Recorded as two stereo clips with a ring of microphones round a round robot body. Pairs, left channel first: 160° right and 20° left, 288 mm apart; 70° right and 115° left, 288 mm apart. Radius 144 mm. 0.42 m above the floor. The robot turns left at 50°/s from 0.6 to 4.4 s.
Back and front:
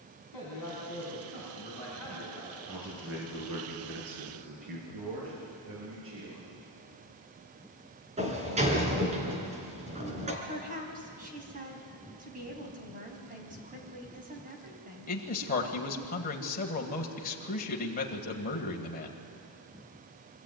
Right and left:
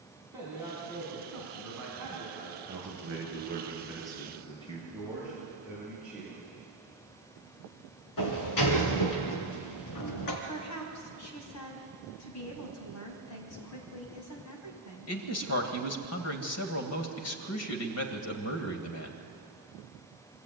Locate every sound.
0.3 s a man speaking: 165° right, 5 m; by 2.6 s 95° left, 5 m
2.7 s a man speaking: 90° left, 5.5 m; by 4.8 s 5° left, 5.5 m
4.9 s a man speaking: 25° left, 8.5 m
8.2 s a sliding door: 45° right, 3 m
10.5 s a woman speaking: 40° right, 3.5 m
15.1 s a man speaking: 100° right, 2 m